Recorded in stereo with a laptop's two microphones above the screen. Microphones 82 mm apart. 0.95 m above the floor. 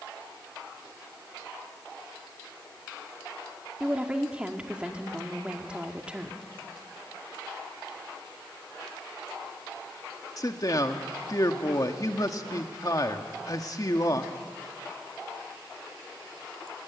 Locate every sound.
3.8 s a woman speaking: 10° right (ahead or behind), 2.0 m
10.4 s a man speaking: 45° left (ahead or behind), 1.7 m